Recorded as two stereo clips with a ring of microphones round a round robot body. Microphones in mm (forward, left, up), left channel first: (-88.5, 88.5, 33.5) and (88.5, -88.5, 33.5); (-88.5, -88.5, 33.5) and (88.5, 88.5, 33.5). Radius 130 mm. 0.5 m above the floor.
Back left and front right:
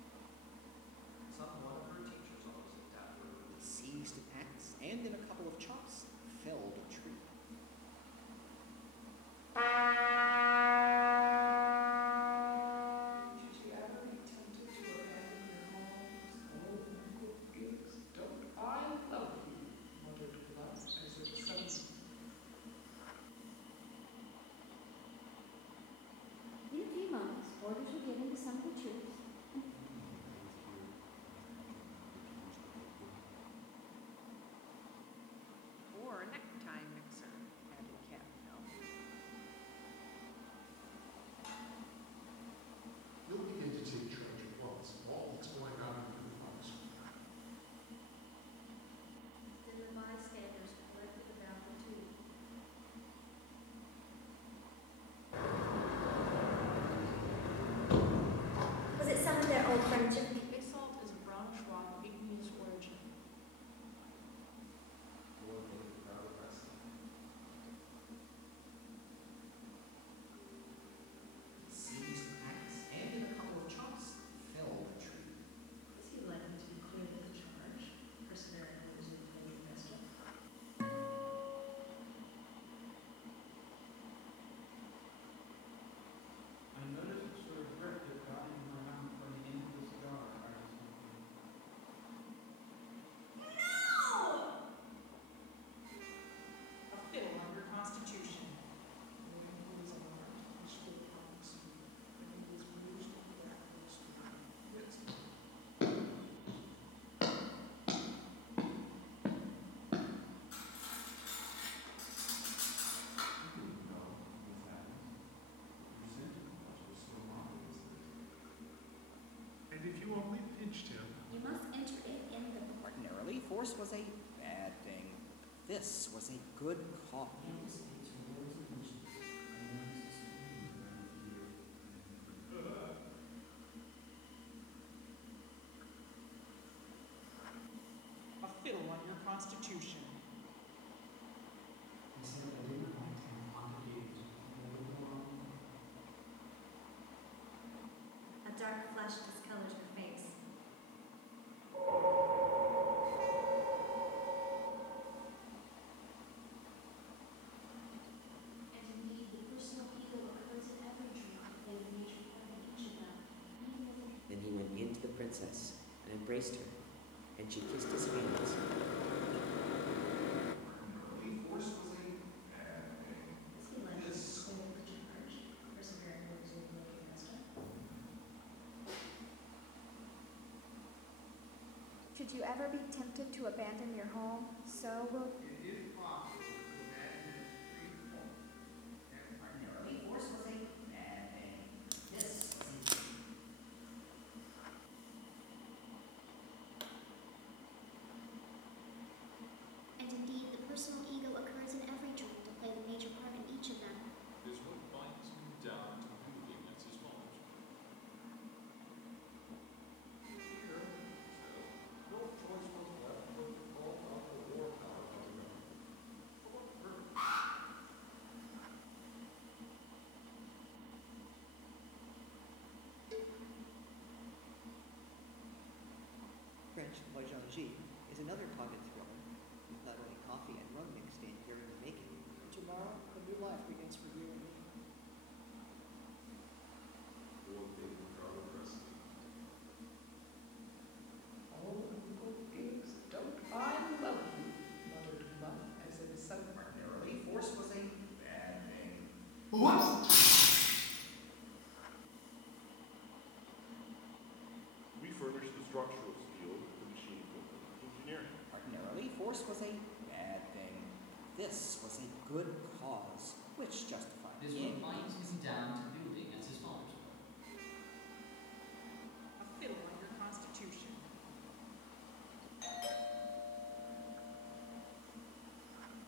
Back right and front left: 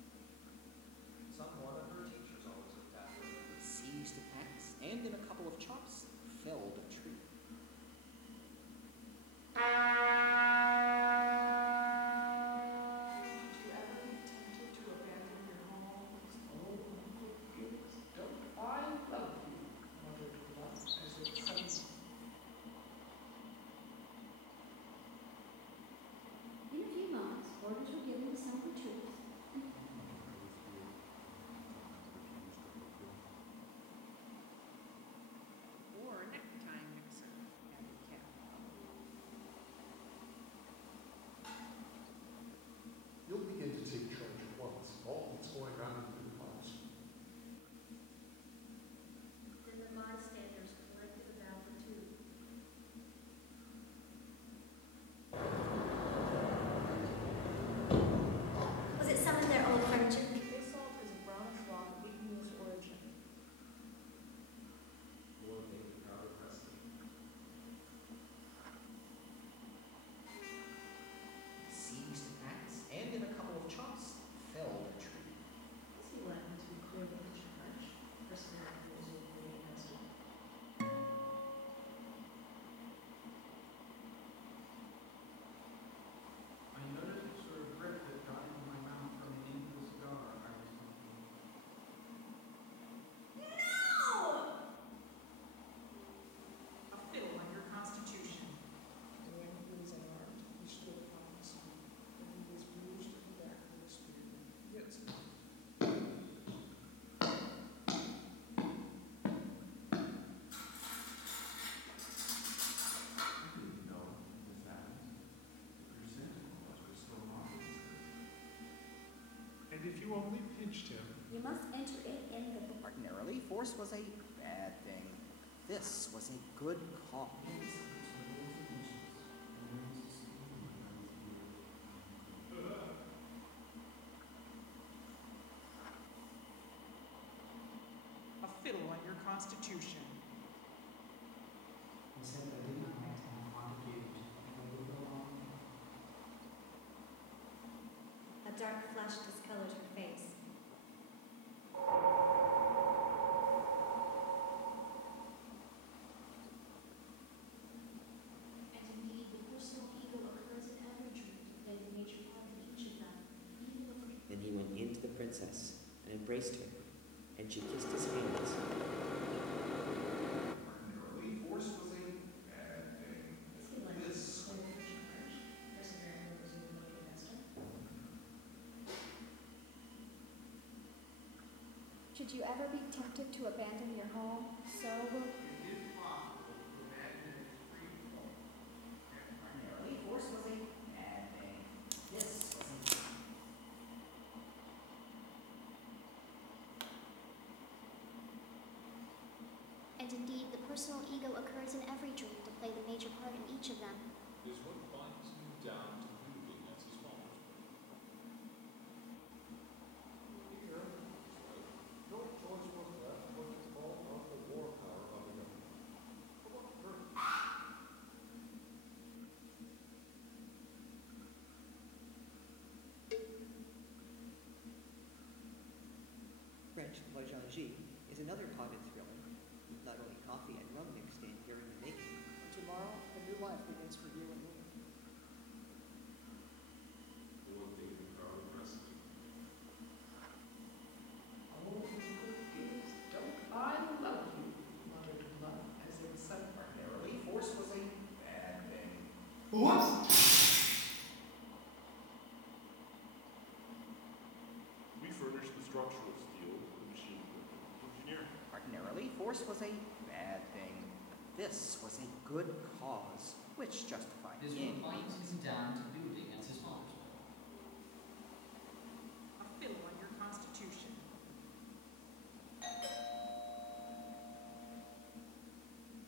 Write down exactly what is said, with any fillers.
Some one of her teachers always looked after her. He seized an axe, and in a couple of chops, felled a tree. Did you ever be tempted to abandon your homes? Oh, Uncle Gibbs, don't I love you, muttered Gluck as if suddenly. In a few months, orders were given to some of the troops. Or necktie mixer, added Captain. We'll begin to take charge at once of all that's going on in the house. Then the bystanders collected about the two. Was it some of their old furniture? Basalt is a brownish rock of igneous origin. More than the crowd of wrestling. He seized an axe, and in a couple of chops, felled a tree. Has he led him to be clearly in charge? Personality was in the investor. I noticed a sort of grip that got into my mouth from the end of the cigar. I was No! A fiddle on your constitution. Knowing who was unarmed, he stood upon his feet, and he was bruised and back with his spear. Yes. You didn't know this happened. Your symptoms were still obvious. And if you only pinched him, You must enter it in the... Ordinarily, force was a bad thing. This was a good cause. A fiddle on your constitution. Instead of living on it and complicated, A dark flush discolored her face. And indeed, the personal ego occurs in every dream, with the nature part of each of them, even before. Then he went in to the princess and embraced her, and she kissed his hands. Early force was a bad thing. Is he led Yes. to be clearly in charge? Persevering orders with the investor. Should you ever be tempted to abandon your home, so will... It is possible to abandon a free home. Ordinarily, force was a bad thing. This was a And indeed, the personal ego occurs in every dream to play the major part in each of them. Is what binds you down to wielding as his fault. Here, no choice was left but to call out the war power of the government. For what purpose? French La Jalousie is another convict thriller with not only coffee and rum mixed in during the making. Tomorrow, a new life begins for you and me. More than the crowd of wrestling. Oh, Uncle Gibbs, don't I love you, muttered Gluck as if suddenly. Ordinarily, force was a bad thing. What? We furnish the structural steel to the machine equipment engineering. Ordinarily, force was a bad thing. This was a good cause, which justified It is what him. binds him down to building as his father's will. A fiddle on your constitution.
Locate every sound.
1.3 s a man speaking: 155° left, 2.5 m
3.5 s a man speaking: 10° right, 0.7 m
9.6 s a trumpet: 60° left, 1.6 m
13.4 s a woman speaking: 110° right, 3 m
16.5 s a woman speaking: 145° left, 3.5 m
20.8 s a bird: 120° right, 0.7 m
26.7 s a woman speaking: 60° left, 1.2 m
29.7 s a man speaking: 25° right, 1.0 m
35.9 s a woman speaking: 50° left, 0.8 m
41.4 s dishes clattering: 140° left, 3.5 m
43.3 s a man speaking: 35° right, 2.5 m
49.6 s a woman speaking: 175° right, 2.5 m
55.3 s a door slam: 160° left, 1.3 m
59.0 s a woman speaking: 125° right, 1.9 m
60.5 s a woman speaking: 125° left, 1.7 m
65.4 s a man speaking: 130° right, 3 m
71.6 s a man speaking: 45° right, 1.9 m
76.0 s a woman speaking: 150° left, 5.5 m
80.8 s a guitar: 35° left, 0.7 m
86.7 s a man speaking: 165° right, 3.5 m
93.4 s a shout: 25° right, 2 m
96.9 s a woman speaking: 75° left, 2 m
99.2 s a woman speaking: 85° right, 1.9 m
105.1 s footsteps: straight behind, 4 m; by 110.0 s 115° right, 2 m
110.5 s cutlery clinking: 165° left, 4 m
113.4 s a man speaking: 105° right, 3 m
119.7 s a man speaking: 75° right, 1.5 m
121.3 s a woman speaking: 60° right, 1.5 m
122.8 s a man speaking: 170° left, 0.7 m
127.4 s a man speaking: 45° left, 3.5 m
130.3 s a man speaking: 130° right, 3.5 m
132.5 s laughter: 135° left, 5 m
138.4 s a woman speaking: 95° right, 0.9 m
142.2 s a man speaking: 75° right, 4 m
148.4 s a woman speaking: 75° right, 1.7 m
151.7 s a whoosh: 20° left, 0.5 m
158.7 s a woman speaking: straight behind, 4.5 m
164.3 s a man speaking: 5° right, 1.0 m
167.6 s a microwave: 140° left, 0.6 m
170.7 s a man speaking: 60° right, 4 m
173.5 s a woman speaking: 110° left, 3.5 m
177.6 s an explosion: 85° left, 1.5 m
178.9 s a snare drum: 160° right, 5 m
182.2 s a woman speaking: 15° left, 0.8 m
185.4 s a man speaking: 175° right, 4.5 m
189.4 s a man speaking: 130° left, 5 m
191.9 s tape being pulled: 5° left, 0.5 m
196.8 s a pop: 25° left, 0.7 m
200.0 s a woman speaking: 45° right, 1.0 m
204.4 s a man speaking: 115° left, 2 m
210.5 s a man speaking: 110° left, 2 m
217.2 s an alarm: 130° left, 4.5 m
223.1 s a cowbell: 120° right, 0.5 m
226.8 s a man speaking: straight ahead, 0.7 m
232.4 s a woman speaking: 15° right, 0.9 m
237.4 s a man speaking: 140° right, 5.5 m
241.5 s a woman speaking: 135° right, 2.5 m
246.6 s a man speaking: 160° left, 3 m
249.5 s breaking glass: 110° left, 2.5 m
255.0 s a man speaking: 145° right, 1.4 m
258.5 s a man speaking: 35° right, 0.8 m
264.4 s a man speaking: 175° left, 3.5 m
269.4 s a woman speaking: 5° left, 1.1 m
272.6 s a doorbell: 130° left, 5 m